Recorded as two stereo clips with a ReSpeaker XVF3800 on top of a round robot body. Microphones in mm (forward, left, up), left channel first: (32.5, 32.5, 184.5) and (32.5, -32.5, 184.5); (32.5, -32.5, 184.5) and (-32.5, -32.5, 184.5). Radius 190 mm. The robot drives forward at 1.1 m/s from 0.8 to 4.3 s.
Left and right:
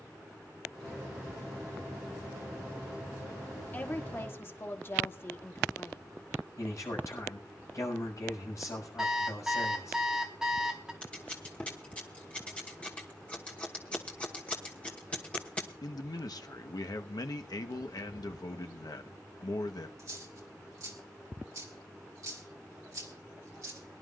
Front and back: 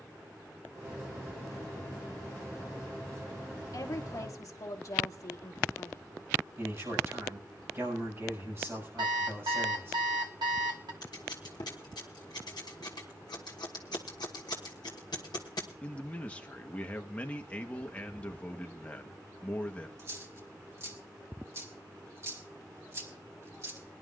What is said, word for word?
Every place was full of jealousy and complaint. In a short time, Gelimer gave himself up to Belisarius. In the ministry, we have many able and devoted men, more than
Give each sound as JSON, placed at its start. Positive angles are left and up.
{"t": 3.7, "sound": "a woman speaking", "azimuth_deg": 30, "distance_m": 2.5}
{"t": 6.6, "sound": "a man speaking", "azimuth_deg": 130, "distance_m": 7.0}
{"t": 9.0, "sound": "an alarm clock", "azimuth_deg": -170, "distance_m": 1.5}
{"t": 11.0, "sound": "scissors", "azimuth_deg": 20, "distance_m": 1.2}
{"t": 15.8, "sound": "a man speaking", "azimuth_deg": 70, "distance_m": 1.3}
{"t": 20.0, "sound": "a dropped coin", "azimuth_deg": -130, "distance_m": 2.5}